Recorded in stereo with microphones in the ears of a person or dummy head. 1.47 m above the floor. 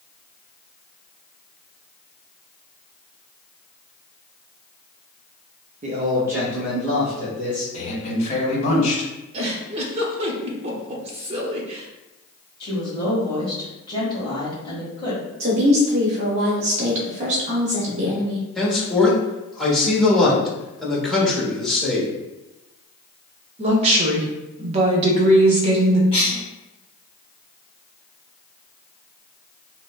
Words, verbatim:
The old gentleman laughed at this and been fairly punched. Oh, silly. She was low-voiced, gentle-eyed, and a good. So these three for a while stayed at the first onset of the enemy. Henceforth, I see the light, and the country is saved. Luxury, by degrees getting the...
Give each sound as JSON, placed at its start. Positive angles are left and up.
{"t": 5.8, "sound": "a man speaking", "side_deg": -35, "distance_m": 0.6}
{"t": 7.7, "sound": "a man speaking", "side_deg": 35, "distance_m": 1.6}
{"t": 9.3, "sound": "a giggle", "side_deg": -35, "distance_m": 0.7}
{"t": 12.6, "sound": "a woman speaking", "side_deg": 30, "distance_m": 1.8}
{"t": 15.4, "sound": "a woman speaking", "side_deg": -40, "distance_m": 0.8}
{"t": 18.6, "sound": "a man speaking", "side_deg": 0, "distance_m": 1.0}
{"t": 23.6, "sound": "a woman speaking", "side_deg": -35, "distance_m": 0.8}
{"t": 26.1, "sound": "a cough", "side_deg": 10, "distance_m": 1.4}